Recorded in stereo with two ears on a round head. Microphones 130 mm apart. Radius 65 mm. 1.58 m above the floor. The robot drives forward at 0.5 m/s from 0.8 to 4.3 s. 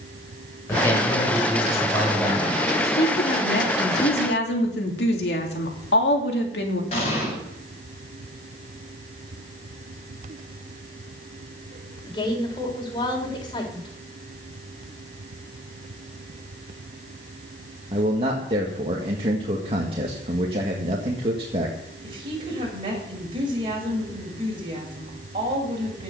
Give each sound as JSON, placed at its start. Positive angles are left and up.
{"t": 0.7, "sound": "a man speaking", "side_deg": 20, "distance_m": 7.0}
{"t": 2.8, "sound": "a woman speaking", "side_deg": 75, "distance_m": 3.0}
{"t": 6.9, "sound": "an explosion", "side_deg": 45, "distance_m": 8.5}
{"t": 12.1, "sound": "a woman speaking", "side_deg": 30, "distance_m": 4.0}
{"t": 17.9, "sound": "a man speaking", "side_deg": -40, "distance_m": 1.8}
{"t": 22.0, "sound": "a woman speaking", "side_deg": -35, "distance_m": 6.0}